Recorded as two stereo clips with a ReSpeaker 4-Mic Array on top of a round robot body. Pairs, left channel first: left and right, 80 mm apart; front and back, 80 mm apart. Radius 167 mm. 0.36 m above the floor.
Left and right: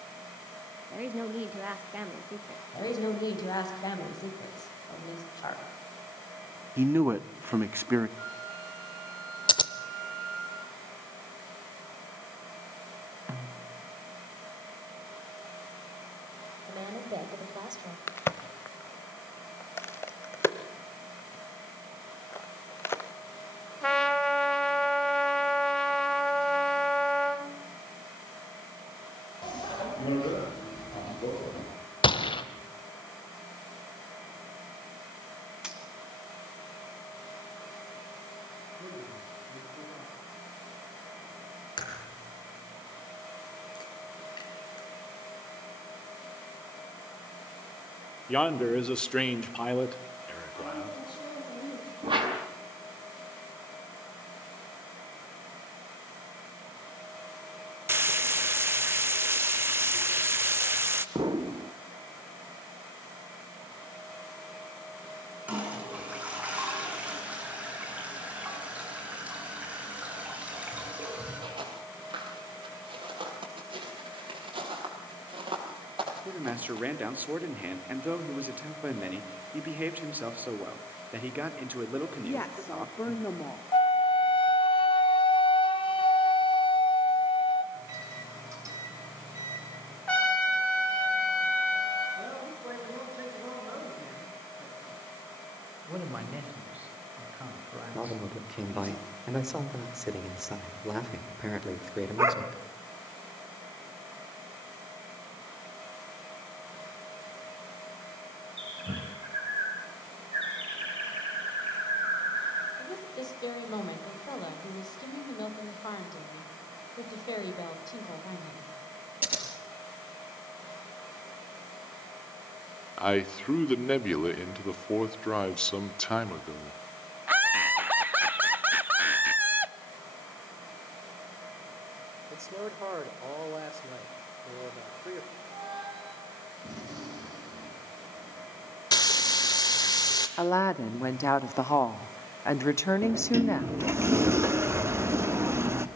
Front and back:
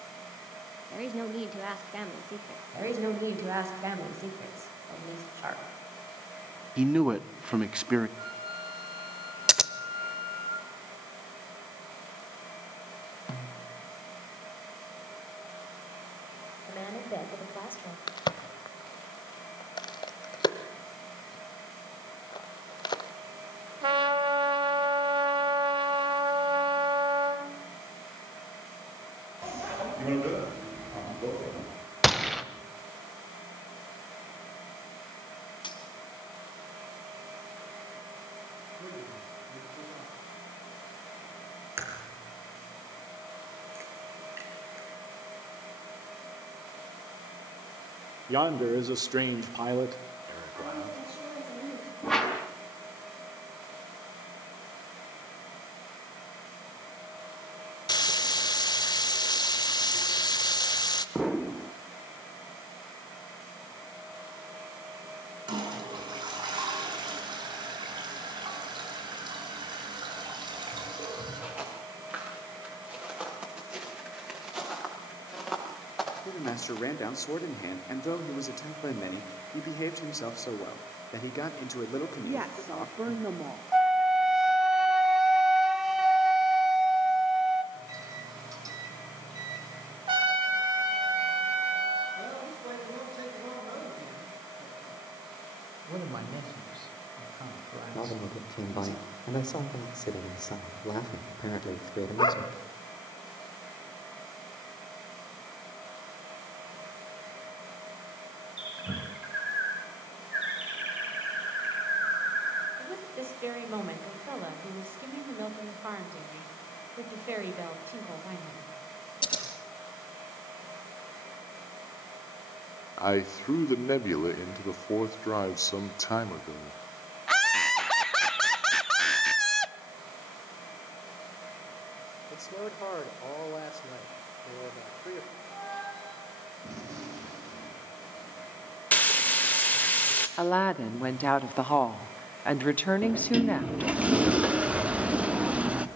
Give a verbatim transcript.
There is no need to ask family secrets. There is no need to ask family secrets of Miss Sharp. He knew it from experience. A man in bed with a flashlight. You want to do it? I'll go for it. Yonder is a strange pilot, Eric Ryle. Quartermaster ran down sword in hand, and though he was attacked by many, he behaved himself so well that he got into a little canoe. Yes, I'll burn them all. Well, this way we won't take the wrong road again. One of my nephews will come, perhaps. An automotive came by, and I saw them sitting inside, laughing, apparently with great amusement. This very moment, a fella who was skimming the milk in the farm dairy heard the ferry bell tinkle violently. I threw the nebula into the fourth drive some time ago. It snowed hard all last night. There were about three or four. Aladdin went out of the hall, and returning soon after,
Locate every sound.
0.9 s a woman speaking: 115° right, 1.5 m
2.7 s a woman speaking: 125° left, 4 m
6.8 s a man speaking: 115° right, 0.8 m
8.2 s a flute: 155° left, 9.5 m
9.5 s scissors: 95° left, 1.0 m
13.3 s a snare drum: 25° right, 1.5 m
16.7 s a woman speaking: 65° right, 3 m
18.1 s a crack: 30° left, 0.8 m
23.8 s a trumpet: 175° left, 1.6 m
29.4 s a bicycle bell: 120° left, 7 m
32.0 s a gunshot: 90° left, 1.2 m
35.6 s a dropped coin: 5° right, 2.5 m
38.8 s a man speaking: 130° right, 9.5 m
41.8 s a crack: 120° left, 5 m
48.3 s a man speaking: 170° left, 1.4 m
50.5 s a woman speaking: 115° left, 9 m
52.0 s a whoosh: 85° right, 6 m
57.9 s frying: 30° right, 1.2 m
61.1 s an explosion: 90° right, 1.0 m
65.5 s a toilet flushing: 160° right, 6 m
71.4 s footsteps: 110° right, 7.5 m; by 76.9 s 90° right, 6 m
76.2 s a man speaking: 25° right, 1.7 m
82.2 s a woman speaking: 135° left, 1.5 m
83.7 s a flute: 95° left, 0.7 m
87.7 s a microwave: 135° right, 5.5 m
90.1 s a trumpet: 170° left, 5 m
92.2 s a man speaking: 150° right, 7.5 m
95.9 s a man speaking: 155° right, 3.5 m
97.9 s a man speaking: 5° right, 2.5 m
102.2 s a dog barking: 30° right, 1.1 m
108.6 s a bird: 105° right, 8.5 m
112.8 s a woman speaking: 120° left, 3 m
119.2 s scissors: 20° right, 6 m
123.0 s a man speaking: 15° left, 1.2 m
127.3 s laughter: 75° right, 0.8 m
132.3 s a man speaking: 40° right, 1.7 m
135.3 s a squeak: 75° right, 3.5 m
136.6 s a gunshot: 130° right, 7 m
138.9 s frying: 65° left, 2 m
140.4 s a woman speaking: 60° left, 1.0 m
143.0 s a sliding door: 120° right, 1.5 m